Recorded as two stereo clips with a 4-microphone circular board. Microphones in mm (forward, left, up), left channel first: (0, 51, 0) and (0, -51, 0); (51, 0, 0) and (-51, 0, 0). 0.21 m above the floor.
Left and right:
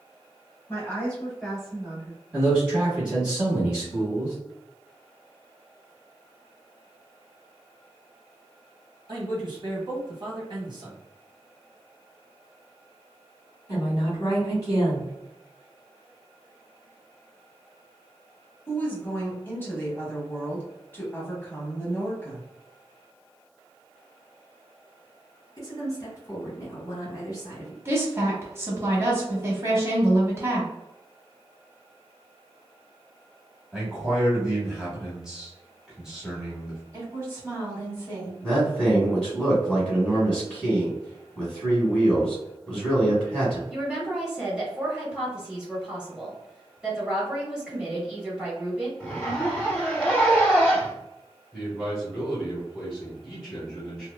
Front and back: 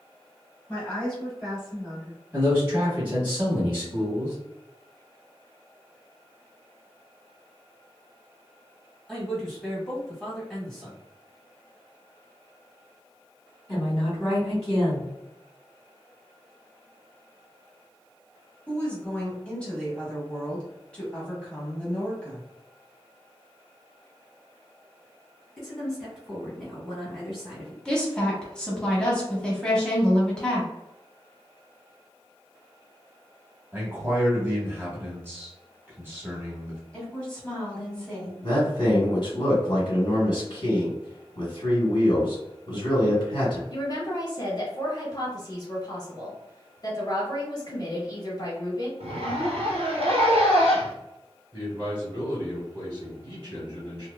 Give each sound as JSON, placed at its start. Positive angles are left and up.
{"t": 0.7, "sound": "a woman speaking", "azimuth_deg": 55, "distance_m": 1.3}
{"t": 2.3, "sound": "a man speaking", "azimuth_deg": -155, "distance_m": 1.0}
{"t": 9.1, "sound": "a man speaking", "azimuth_deg": -85, "distance_m": 1.4}
{"t": 13.7, "sound": "a woman speaking", "azimuth_deg": 70, "distance_m": 1.2}
{"t": 18.7, "sound": "a woman speaking", "azimuth_deg": 60, "distance_m": 1.1}
{"t": 25.6, "sound": "a woman speaking", "azimuth_deg": 85, "distance_m": 1.8}
{"t": 27.9, "sound": "a woman speaking", "azimuth_deg": -70, "distance_m": 1.0}
{"t": 33.7, "sound": "a man speaking", "azimuth_deg": -165, "distance_m": 1.2}
{"t": 36.9, "sound": "a woman speaking", "azimuth_deg": -70, "distance_m": 1.7}
{"t": 38.4, "sound": "a man speaking", "azimuth_deg": 0, "distance_m": 1.5}
{"t": 43.7, "sound": "a woman speaking", "azimuth_deg": -10, "distance_m": 1.4}
{"t": 49.0, "sound": "a zipper", "azimuth_deg": 170, "distance_m": 0.8}
{"t": 51.5, "sound": "a man speaking", "azimuth_deg": 160, "distance_m": 1.7}